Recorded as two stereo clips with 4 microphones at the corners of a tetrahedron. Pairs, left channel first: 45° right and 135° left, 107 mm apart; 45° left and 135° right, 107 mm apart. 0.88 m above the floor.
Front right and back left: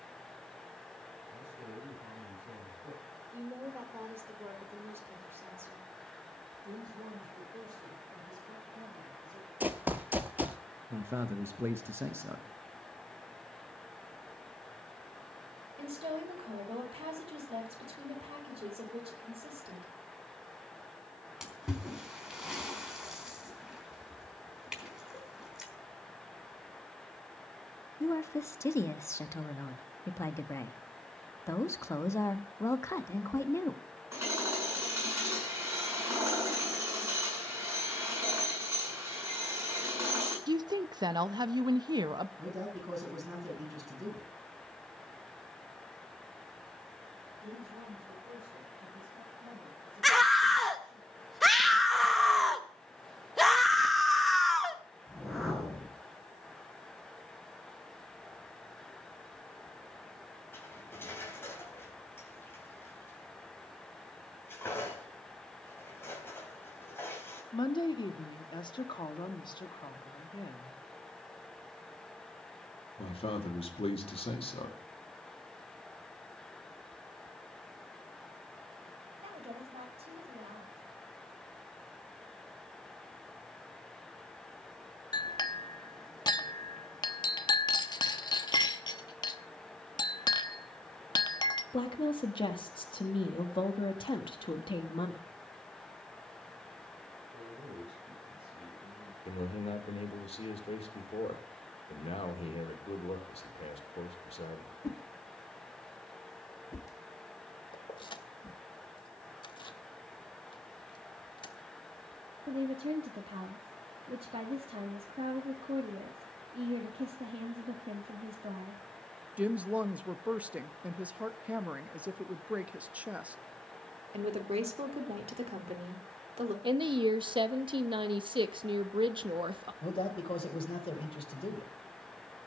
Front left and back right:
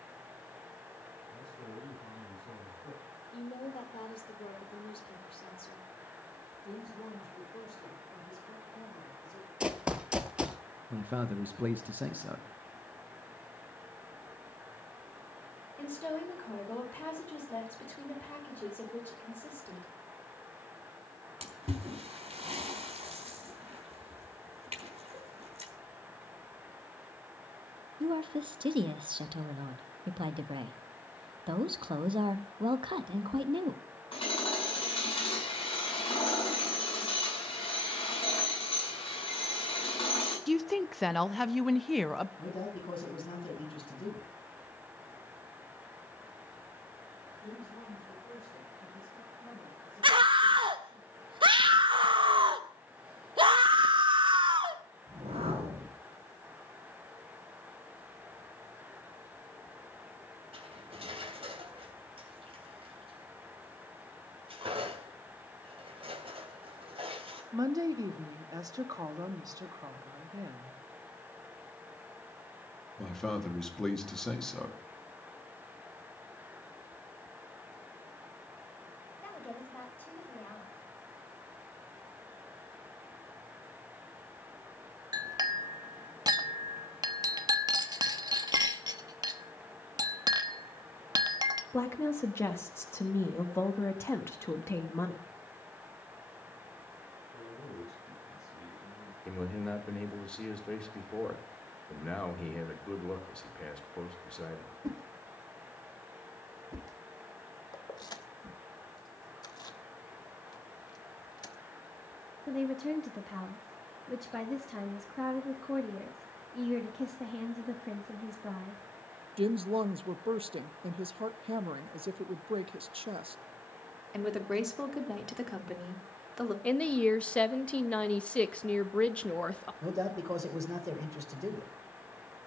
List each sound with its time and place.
1.3 s a man speaking: 75° left, 10 m
3.3 s a woman speaking: 70° left, 3 m
6.6 s a woman speaking: 90° left, 4 m
9.6 s running footsteps: 170° left, 0.9 m
10.9 s a man speaking: 170° left, 1.0 m
15.8 s a woman speaking: 115° left, 4.5 m
21.4 s a splash: 140° right, 4 m
28.0 s a woman speaking: 105° right, 1.0 m
34.1 s hammering: 75° left, 9 m
40.5 s a woman speaking: 135° left, 0.5 m
42.4 s a man speaking: 80° left, 6 m
47.4 s a woman speaking: 90° left, 8.5 m
50.0 s a scream: 135° right, 0.9 m
55.1 s a whoosh: 135° right, 3 m
60.5 s cutlery clinking: 115° right, 3 m
67.5 s a woman speaking: 85° right, 1.4 m
73.0 s a man speaking: 40° right, 2 m
79.2 s a woman speaking: 115° left, 4.5 m
85.1 s a clink: 90° right, 1.1 m
91.7 s a woman speaking: 20° right, 1.4 m
97.3 s a man speaking: 95° left, 9.5 m
99.2 s a man speaking: 35° right, 2.5 m
104.8 s a whoosh: 95° right, 0.8 m
107.7 s keys jangling: 5° right, 1.2 m
112.5 s a woman speaking: 135° left, 1.8 m
119.4 s a woman speaking: 150° right, 0.6 m
124.1 s a woman speaking: 140° left, 2 m
126.6 s a woman speaking: 120° left, 0.8 m
129.8 s a man speaking: 75° right, 4 m